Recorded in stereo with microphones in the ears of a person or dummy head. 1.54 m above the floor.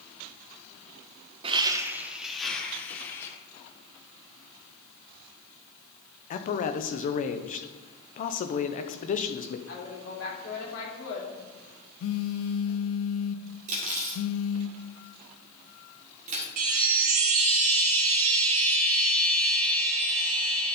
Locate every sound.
1.4 s laughter: 30° right (ahead or behind), 0.9 m; by 3.3 s 15° left (ahead or behind), 2.0 m
6.3 s a man speaking: 45° left (ahead or behind), 0.7 m
9.7 s a woman speaking: 85° left, 3 m
12.0 s a phone buzzing: 80° left, 0.6 m
13.7 s cutlery clinking: 40° right (ahead or behind), 1.7 m
16.6 s a chime: 45° right (ahead or behind), 0.8 m